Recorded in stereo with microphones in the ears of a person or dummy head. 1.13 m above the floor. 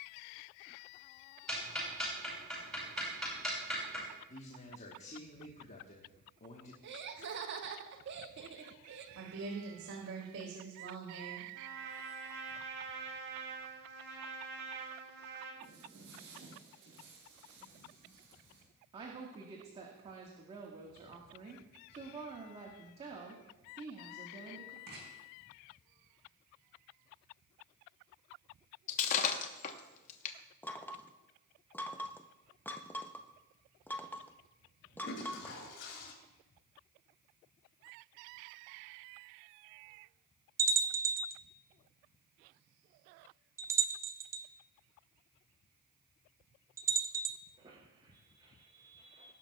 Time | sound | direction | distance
1.5 | ticking | 5° left (ahead or behind) | 6 m
4.3 | a man speaking | 40° left (ahead or behind) | 1.2 m
6.8 | laughter | 60° right (ahead or behind) | 1.3 m
9.2 | a woman speaking | 75° right (ahead or behind) | 2 m
11.6 | a trumpet | 70° right (ahead or behind) | 5 m
15.6 | footsteps | 70° right (ahead or behind) | 4.5 m
18.9 | a woman speaking | 30° right (ahead or behind) | 1.6 m
24.9 | writing | 65° right (ahead or behind) | 5 m
28.9 | breaking glass | 40° left (ahead or behind) | 1.1 m
30.6 | knocking | 10° left (ahead or behind) | 0.6 m
35.0 | a toilet flushing | 70° left (ahead or behind) | 3.5 m
40.6 | a bell | 15° right (ahead or behind) | 0.6 m
47.6 | a squeak | 25° right (ahead or behind) | 5.5 m